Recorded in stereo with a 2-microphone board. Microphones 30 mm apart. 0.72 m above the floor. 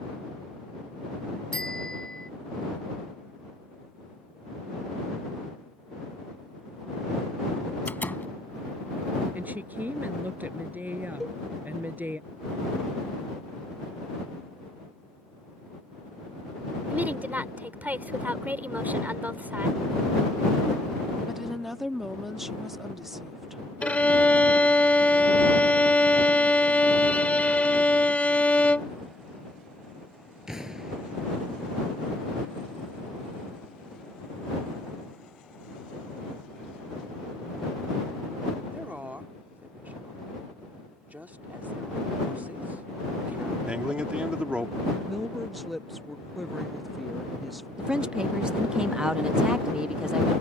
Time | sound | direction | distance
1.5 | a bicycle bell | 25° left (ahead or behind) | ?
7.9 | a door slam | 75° left (ahead or behind) | ?
9.3 | a woman speaking | 70° right (ahead or behind) | ?
11.2 | a cowbell | 10° right (ahead or behind) | ?
16.9 | a woman speaking | 70° right (ahead or behind) | ?
21.3 | a woman speaking | 10° right (ahead or behind) | ?
23.8 | a violin | 50° left (ahead or behind) | ?
30.5 | an explosion | 20° right (ahead or behind) | ?
38.7 | a woman speaking | 65° right (ahead or behind) | ?
43.7 | a man speaking | 35° right (ahead or behind) | ?
45.1 | a woman speaking | centre (ahead or behind) | ?
47.8 | a woman speaking | 30° right (ahead or behind) | ?